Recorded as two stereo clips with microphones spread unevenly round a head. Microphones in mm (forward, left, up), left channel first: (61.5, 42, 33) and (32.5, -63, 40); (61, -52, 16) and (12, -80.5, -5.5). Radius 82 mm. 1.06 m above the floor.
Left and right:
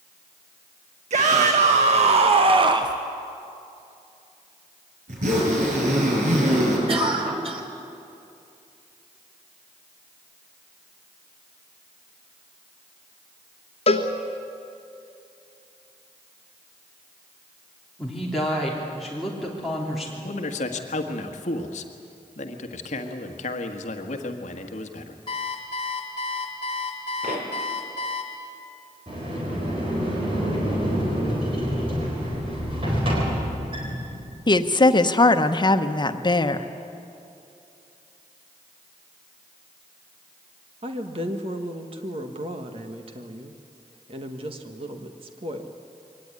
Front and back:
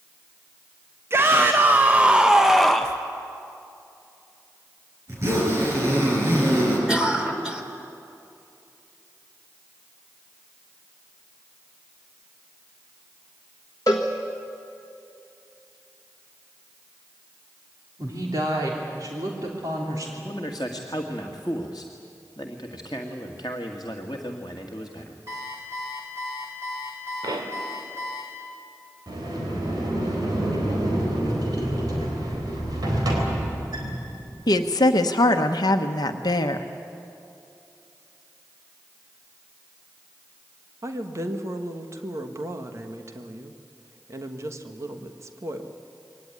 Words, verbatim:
When he died, she looked upon her... Women are such out-and-out fools. Then he took his candle and, carrying his letter with him, went into his bedroom. He had set his heart on having that bear. I have been for a little tour abroad, I may tell you, and am just a little bit spoiled.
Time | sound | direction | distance
1.1 | a shout | 115° right | 1.4 m
5.1 | a zipper | 110° right | 9 m
6.9 | a cough | 70° right | 3.5 m
13.9 | a cowbell | 95° left | 1.4 m
18.0 | a woman speaking | 165° left | 3 m
20.2 | a man speaking | 95° left | 1.5 m
25.3 | an alarm clock | 135° left | 2.5 m
27.2 | a pop | 145° right | 2.5 m
29.1 | a sliding door | 160° right | 4 m
34.5 | a woman speaking | 35° left | 1.0 m
40.8 | a woman speaking | 150° right | 1.4 m